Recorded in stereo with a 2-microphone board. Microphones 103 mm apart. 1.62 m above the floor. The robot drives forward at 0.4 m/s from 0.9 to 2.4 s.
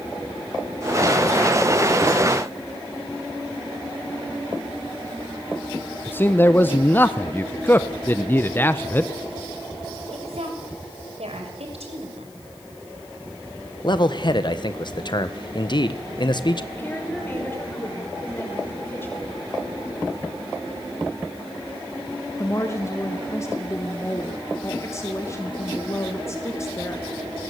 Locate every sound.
6.1 s a man speaking: 20° left (ahead or behind), 0.9 m
10.1 s a woman speaking: 85° right, 6.5 m
13.8 s a man speaking: 45° left (ahead or behind), 1.4 m
16.7 s a woman speaking: 20° left (ahead or behind), 6.5 m
22.4 s a woman speaking: 30° left (ahead or behind), 2 m